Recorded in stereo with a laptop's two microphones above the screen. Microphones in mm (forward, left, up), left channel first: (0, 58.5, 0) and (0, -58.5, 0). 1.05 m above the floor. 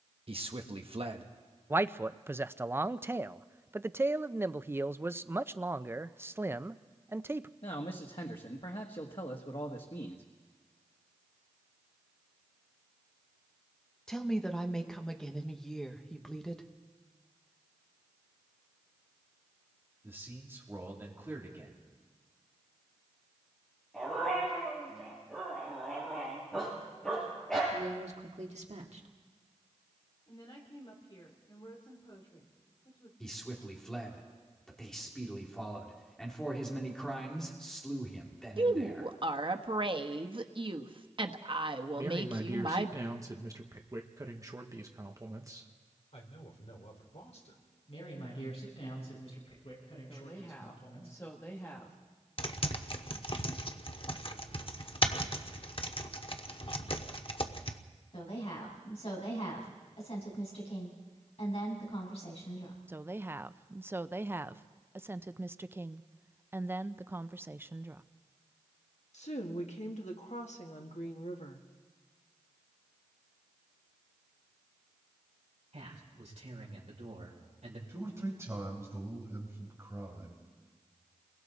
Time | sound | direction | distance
0.3 | a man speaking | 50° right (ahead or behind) | 1.2 m
1.7 | a man speaking | 20° right (ahead or behind) | 0.6 m
7.6 | a man speaking | 45° left (ahead or behind) | 1.4 m
14.1 | a woman speaking | 5° left (ahead or behind) | 1.1 m
20.0 | a man speaking | 20° right (ahead or behind) | 3 m
23.9 | a dog barking | 5° left (ahead or behind) | 8 m
27.7 | a woman speaking | 70° right (ahead or behind) | 1.8 m
30.3 | a woman speaking | 45° left (ahead or behind) | 3.5 m
33.2 | a man speaking | 5° left (ahead or behind) | 2 m
38.6 | a woman speaking | 45° right (ahead or behind) | 1.3 m
42.0 | a man speaking | 25° right (ahead or behind) | 1.0 m
46.1 | a man speaking | 65° left (ahead or behind) | 3.5 m
47.9 | a man speaking | 60° left (ahead or behind) | 8.5 m
50.1 | a woman speaking | 25° left (ahead or behind) | 2 m
52.4 | typing on a keyboard | 50° left (ahead or behind) | 1.0 m
58.1 | a woman speaking | 60° left (ahead or behind) | 6.5 m
62.9 | a woman speaking | 20° right (ahead or behind) | 0.6 m
69.1 | a woman speaking | 75° left (ahead or behind) | 1.9 m
75.7 | a man speaking | 70° right (ahead or behind) | 3.5 m
77.9 | a man speaking | 20° right (ahead or behind) | 5 m